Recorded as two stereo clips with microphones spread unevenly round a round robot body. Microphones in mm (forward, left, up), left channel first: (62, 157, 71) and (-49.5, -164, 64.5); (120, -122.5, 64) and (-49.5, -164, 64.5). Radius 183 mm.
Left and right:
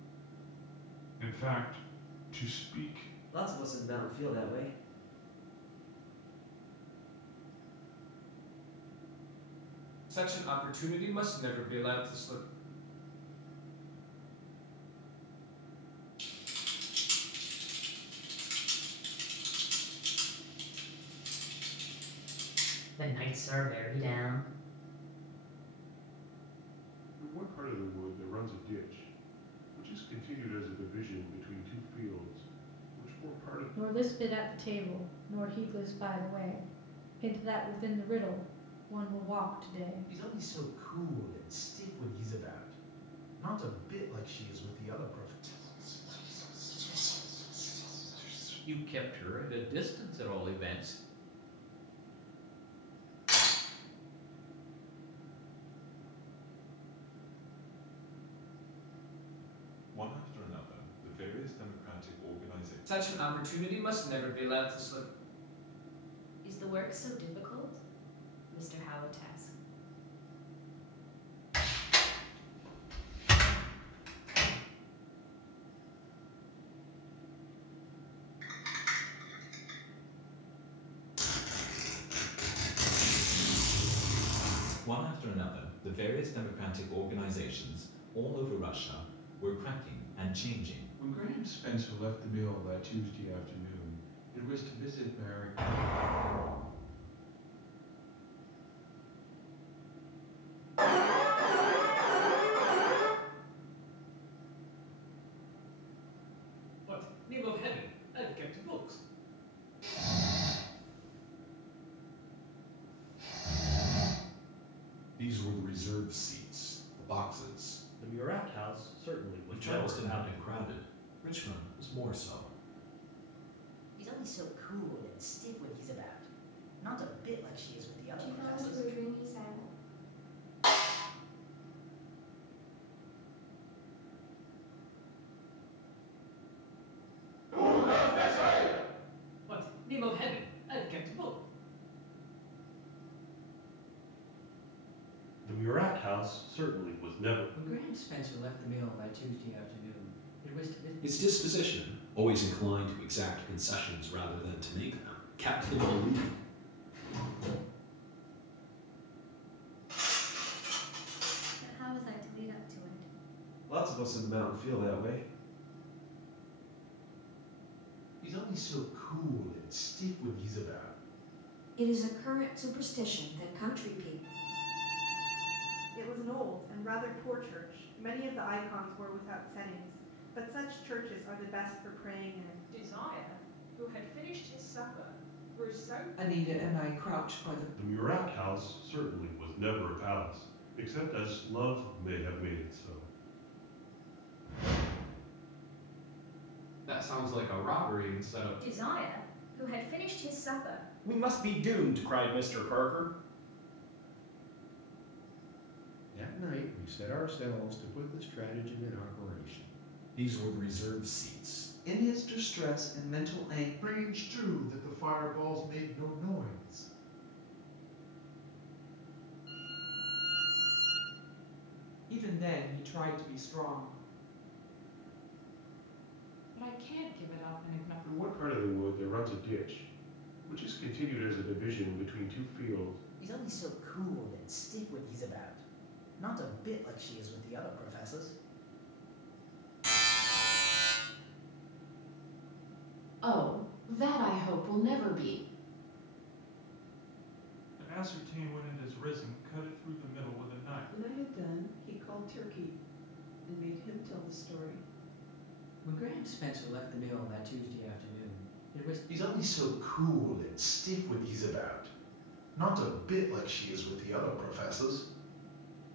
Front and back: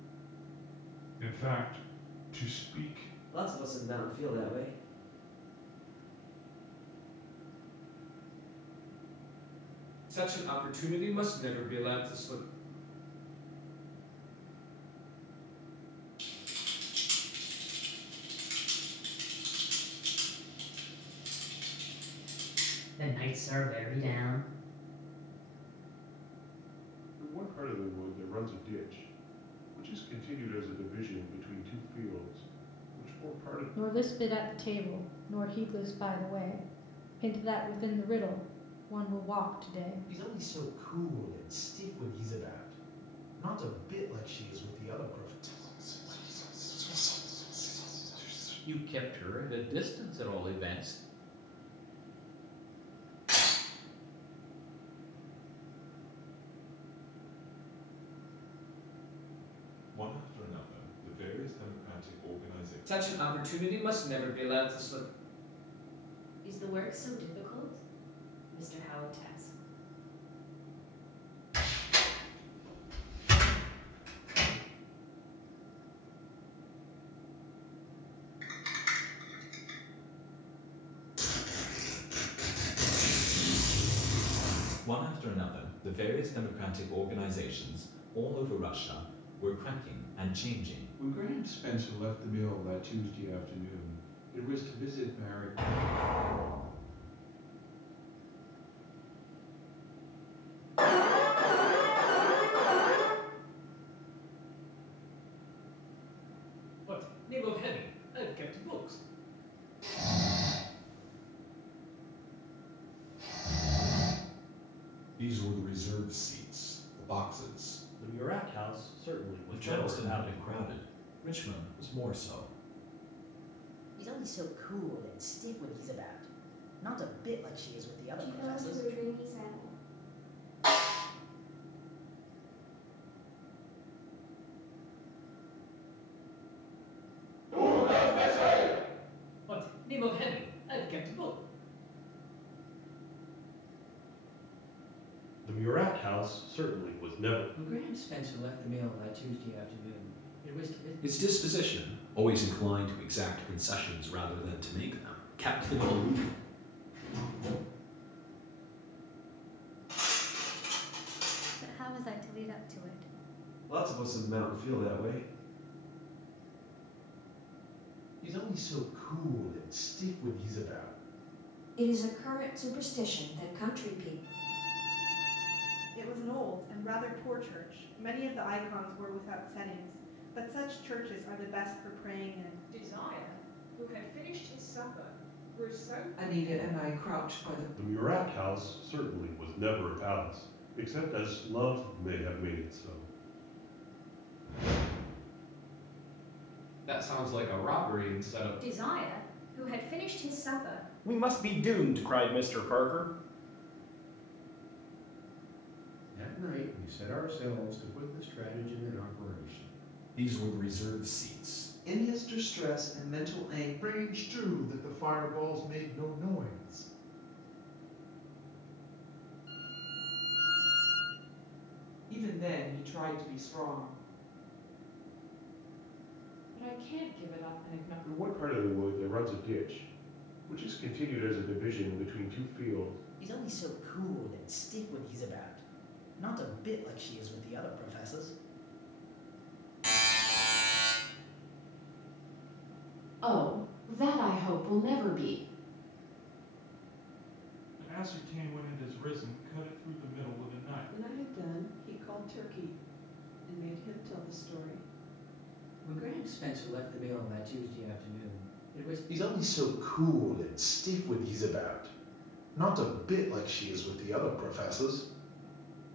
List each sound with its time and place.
1.2 s a man speaking: 80° left, 1.5 m
3.3 s a man speaking: 45° left, 0.7 m
10.1 s a man speaking: straight behind, 0.9 m
16.2 s typing on a keyboard: 175° left, 0.6 m
23.0 s a man speaking: 145° left, 0.8 m
27.2 s a man speaking: 80° right, 1.7 m
33.8 s a woman speaking: 45° right, 0.6 m
40.1 s a man speaking: 105° right, 1.9 m
45.4 s whispering: 55° right, 0.9 m
48.7 s a man speaking: 125° right, 0.7 m
53.3 s a camera shutter: 120° left, 0.9 m
59.9 s a man speaking: 160° left, 1.1 m
62.9 s a man speaking: 130° right, 0.8 m
66.4 s a woman speaking: 45° left, 0.9 m
71.5 s a door slam: 160° left, 0.9 m
78.4 s a rattle: 115° right, 1.4 m
81.2 s a zipper: 30° left, 0.7 m
84.8 s a man speaking: 10° left, 1.0 m
91.0 s a man speaking: 90° right, 1.4 m
95.6 s an explosion: 15° right, 1.3 m
100.8 s an alarm: 45° right, 0.9 m
106.9 s a man speaking: 50° right, 1.9 m
109.8 s snoring: 95° right, 1.3 m
115.2 s a man speaking: 145° right, 1.3 m
118.0 s a man speaking: 10° right, 0.6 m
119.5 s a man speaking: 35° left, 1.0 m
124.0 s a man speaking: 100° right, 0.8 m
128.2 s a woman speaking: 110° left, 1.4 m
130.6 s a snare drum: 120° left, 1.2 m
137.5 s a shout: 135° right, 0.7 m
139.5 s a man speaking: 40° right, 1.5 m
145.4 s a man speaking: 70° right, 1.5 m
147.5 s a man speaking: 60° left, 1.3 m
151.0 s a man speaking: 100° right, 0.8 m
155.6 s a drawer: 115° left, 1.0 m
159.9 s cutlery clinking: 45° right, 1.1 m
161.6 s a woman speaking: 80° right, 0.6 m
163.7 s a man speaking: 15° left, 1.0 m
168.2 s a man speaking: 110° left, 1.4 m
171.8 s a woman speaking: 55° right, 1.8 m
174.2 s a violin: 140° right, 0.5 m
175.9 s a woman speaking: 10° right, 0.6 m
182.7 s a man speaking: 145° right, 0.9 m
186.2 s a woman speaking: 125° left, 1.1 m
187.8 s a man speaking: 100° right, 0.9 m
194.5 s a whoosh: 160° right, 0.7 m
196.9 s a man speaking: 35° right, 1.0 m
198.6 s a man speaking: 85° right, 1.3 m
201.1 s a man speaking: 65° right, 0.8 m
206.1 s a man speaking: 130° left, 0.5 m
210.2 s a man speaking: 55° right, 1.7 m
211.8 s a woman speaking: 105° left, 0.9 m
213.8 s a man speaking: 90° right, 1.5 m
219.5 s a violin: 35° left, 0.7 m
222.1 s a woman speaking: 90° left, 0.8 m
226.6 s a woman speaking: 45° left, 0.7 m
228.1 s a man speaking: 85° left, 1.3 m
233.2 s a man speaking: 10° right, 0.6 m
239.8 s a buzzer: 85° right, 1.8 m
243.2 s a woman speaking: 95° right, 1.4 m
247.8 s a man speaking: 100° left, 1.3 m
250.9 s a woman speaking: 95° left, 1.3 m
255.8 s a man speaking: 95° left, 0.7 m
259.1 s a man speaking: 95° right, 1.2 m